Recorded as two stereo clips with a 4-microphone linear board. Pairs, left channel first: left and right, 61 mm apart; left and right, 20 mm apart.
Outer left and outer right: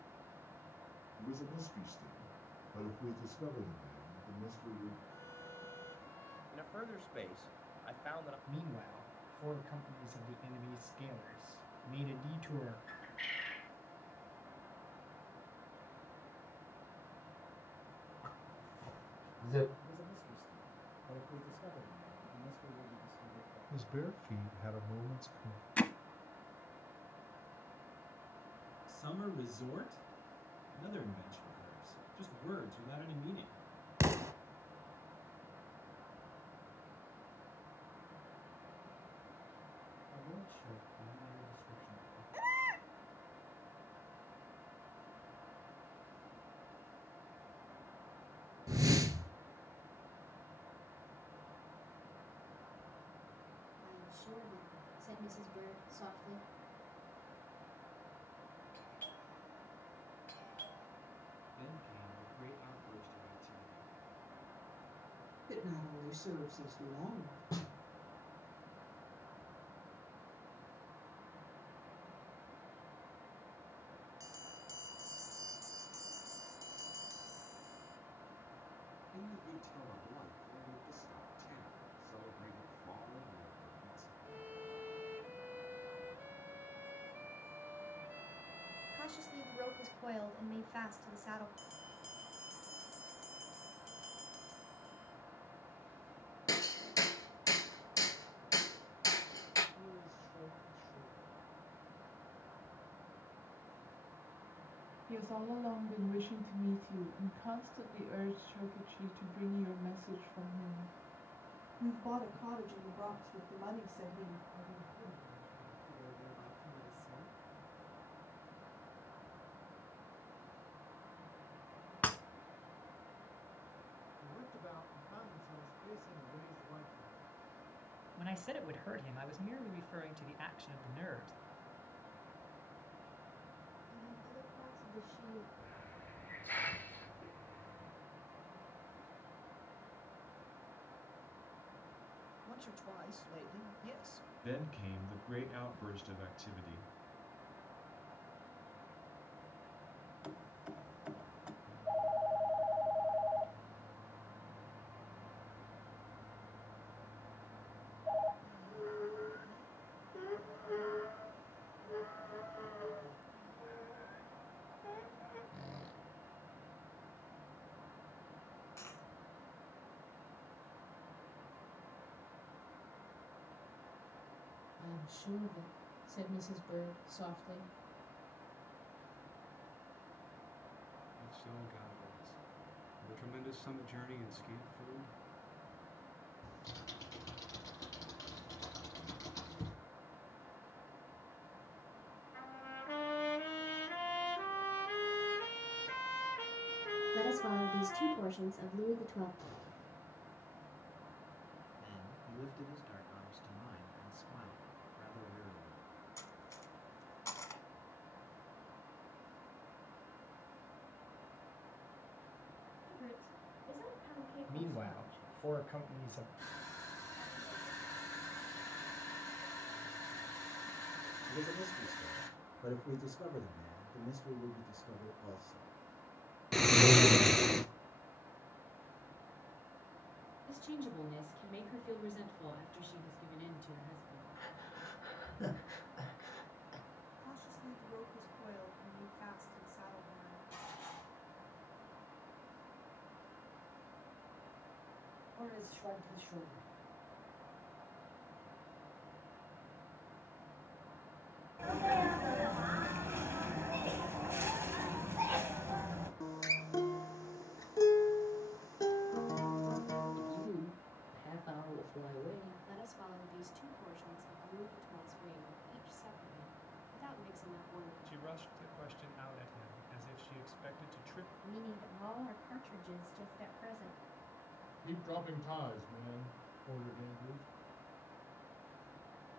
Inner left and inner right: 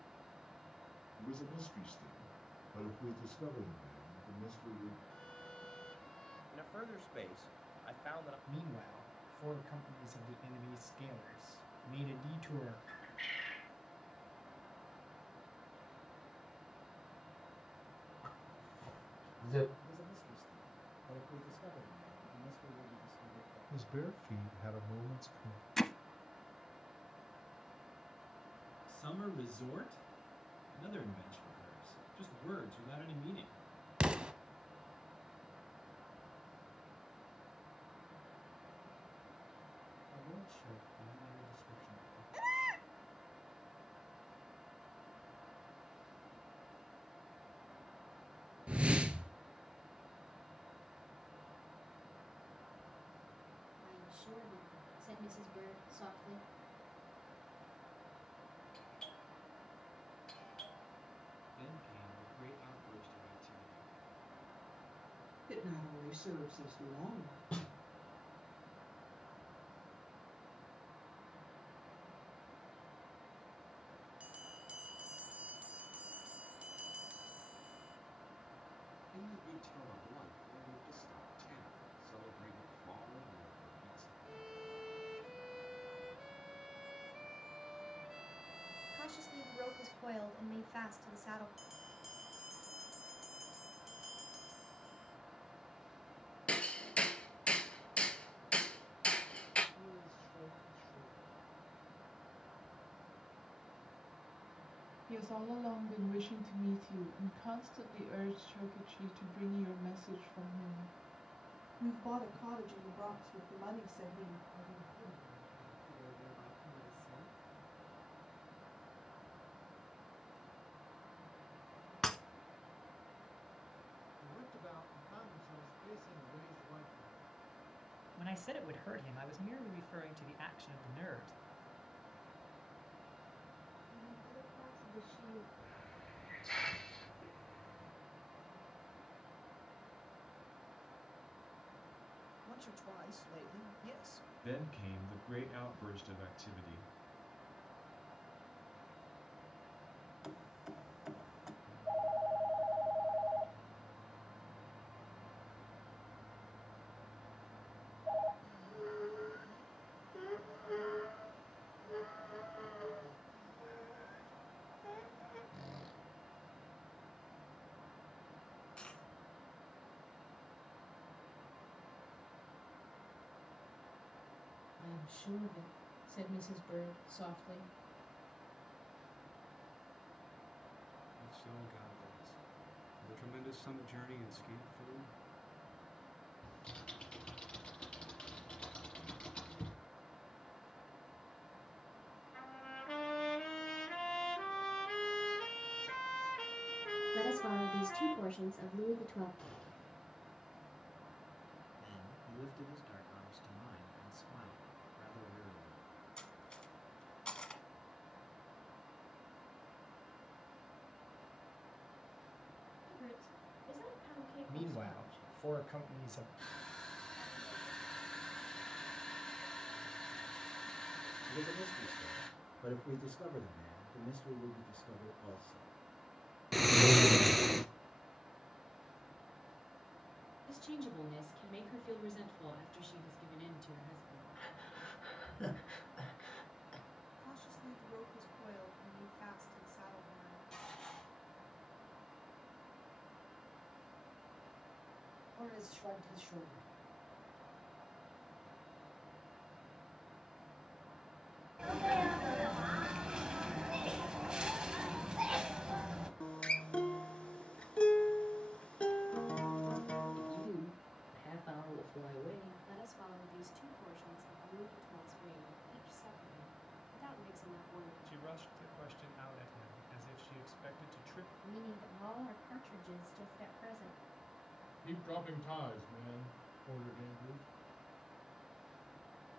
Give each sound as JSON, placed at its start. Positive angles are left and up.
{"t": 1.2, "sound": "a man speaking", "side_deg": 45, "distance_m": 2.0}
{"t": 5.1, "sound": "a violin", "side_deg": 45, "distance_m": 2.0}
{"t": 6.5, "sound": "a man speaking", "side_deg": 10, "distance_m": 1.0}
{"t": 8.5, "sound": "a man speaking", "side_deg": -20, "distance_m": 2.0}
{"t": 12.9, "sound": "a bird", "side_deg": 5, "distance_m": 1.8}
{"t": 18.2, "sound": "a zipper", "side_deg": 30, "distance_m": 4.5}
{"t": 19.8, "sound": "a man speaking", "side_deg": 35, "distance_m": 5.0}
{"t": 23.7, "sound": "a man speaking", "side_deg": 10, "distance_m": 1.0}
{"t": 25.8, "sound": "hammering", "side_deg": 20, "distance_m": 0.6}
{"t": 28.9, "sound": "a man speaking", "side_deg": 70, "distance_m": 4.0}
{"t": 34.0, "sound": "an explosion", "side_deg": -55, "distance_m": 0.9}
{"t": 40.1, "sound": "a man speaking", "side_deg": 30, "distance_m": 2.0}
{"t": 42.3, "sound": "a baby crying", "side_deg": -40, "distance_m": 0.7}
{"t": 48.7, "sound": "a whoosh", "side_deg": -80, "distance_m": 0.9}
{"t": 53.8, "sound": "a woman speaking", "side_deg": -50, "distance_m": 2.5}
{"t": 58.7, "sound": "a doorbell", "side_deg": 35, "distance_m": 5.0}
{"t": 61.5, "sound": "a man speaking", "side_deg": 45, "distance_m": 3.0}
{"t": 65.5, "sound": "a woman speaking", "side_deg": -65, "distance_m": 3.0}
{"t": 67.5, "sound": "a snare drum", "side_deg": 70, "distance_m": 6.0}
{"t": 74.2, "sound": "a bell", "side_deg": -75, "distance_m": 1.4}
{"t": 79.1, "sound": "a man speaking", "side_deg": 50, "distance_m": 2.0}
{"t": 84.2, "sound": "a violin", "side_deg": -30, "distance_m": 1.0}
{"t": 88.9, "sound": "a woman speaking", "side_deg": -15, "distance_m": 1.7}
{"t": 91.6, "sound": "a bell", "side_deg": -10, "distance_m": 1.8}
{"t": 96.5, "sound": "hammering", "side_deg": 80, "distance_m": 1.2}
{"t": 99.8, "sound": "a man speaking", "side_deg": 55, "distance_m": 4.5}
{"t": 105.1, "sound": "a woman speaking", "side_deg": -35, "distance_m": 1.2}
{"t": 111.8, "sound": "a woman speaking", "side_deg": -35, "distance_m": 1.9}
{"t": 114.5, "sound": "a woman speaking", "side_deg": -65, "distance_m": 3.5}
{"t": 115.9, "sound": "a man speaking", "side_deg": 55, "distance_m": 3.0}
{"t": 122.0, "sound": "breaking glass", "side_deg": 25, "distance_m": 1.1}
{"t": 124.2, "sound": "a man speaking", "side_deg": 45, "distance_m": 2.0}
{"t": 128.2, "sound": "a man speaking", "side_deg": -10, "distance_m": 1.2}
{"t": 133.9, "sound": "a woman speaking", "side_deg": 55, "distance_m": 4.0}
{"t": 135.6, "sound": "a hiss", "side_deg": 30, "distance_m": 0.7}
{"t": 142.4, "sound": "a man speaking", "side_deg": 10, "distance_m": 1.1}
{"t": 144.4, "sound": "a man speaking", "side_deg": -10, "distance_m": 3.0}
{"t": 150.2, "sound": "keys jangling", "side_deg": -20, "distance_m": 0.6}
{"t": 151.7, "sound": "a phone ringing", "side_deg": -10, "distance_m": 0.6}
{"t": 158.4, "sound": "a squeak", "side_deg": 40, "distance_m": 1.8}
{"t": 163.3, "sound": "a squeak", "side_deg": 30, "distance_m": 0.9}
{"t": 165.5, "sound": "a squeak", "side_deg": 20, "distance_m": 1.5}
{"t": 168.8, "sound": "a dropped coin", "side_deg": 50, "distance_m": 1.5}
{"t": 174.8, "sound": "a woman speaking", "side_deg": 75, "distance_m": 4.0}
{"t": 181.2, "sound": "a man speaking", "side_deg": 15, "distance_m": 1.8}
{"t": 186.4, "sound": "typing on a keyboard", "side_deg": 65, "distance_m": 4.5}
{"t": 192.3, "sound": "a trumpet", "side_deg": 35, "distance_m": 6.0}
{"t": 197.1, "sound": "a woman speaking", "side_deg": 55, "distance_m": 5.0}
{"t": 199.4, "sound": "a gunshot", "side_deg": 60, "distance_m": 5.5}
{"t": 201.8, "sound": "a man speaking", "side_deg": 20, "distance_m": 2.5}
{"t": 206.2, "sound": "cutlery clinking", "side_deg": 55, "distance_m": 1.1}
{"t": 212.9, "sound": "a woman speaking", "side_deg": 30, "distance_m": 1.8}
{"t": 214.5, "sound": "a man speaking", "side_deg": 25, "distance_m": 1.3}
{"t": 216.4, "sound": "crushing", "side_deg": 40, "distance_m": 4.0}
{"t": 221.3, "sound": "a man speaking", "side_deg": 70, "distance_m": 2.5}
{"t": 226.5, "sound": "snoring", "side_deg": 5, "distance_m": 0.8}
{"t": 230.4, "sound": "a woman speaking", "side_deg": 30, "distance_m": 4.0}
{"t": 234.3, "sound": "breathing", "side_deg": 60, "distance_m": 4.0}
{"t": 237.2, "sound": "a woman speaking", "side_deg": 35, "distance_m": 1.9}
{"t": 240.5, "sound": "dishes clattering", "side_deg": 35, "distance_m": 4.0}
{"t": 245.4, "sound": "a man speaking", "side_deg": -35, "distance_m": 2.0}
{"t": 251.6, "sound": "a sneeze", "side_deg": -45, "distance_m": 1.6}
{"t": 256.2, "sound": "a guitar", "side_deg": 70, "distance_m": 0.9}
{"t": 260.1, "sound": "a man speaking", "side_deg": 70, "distance_m": 4.0}
{"t": 262.7, "sound": "a woman speaking", "side_deg": 0, "distance_m": 2.5}
{"t": 268.1, "sound": "a man speaking", "side_deg": 10, "distance_m": 1.2}
{"t": 271.4, "sound": "a woman speaking", "side_deg": -5, "distance_m": 1.4}
{"t": 274.8, "sound": "a man speaking", "side_deg": 70, "distance_m": 3.5}